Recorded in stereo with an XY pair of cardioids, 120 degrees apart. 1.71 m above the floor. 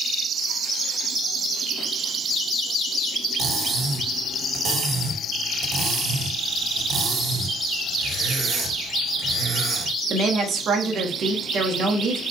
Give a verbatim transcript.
The men had sprung to their feet. There was no need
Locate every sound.
3.4 s cutlery clinking: 50° right, 4 m
10.1 s a woman speaking: 50° right, 2.5 m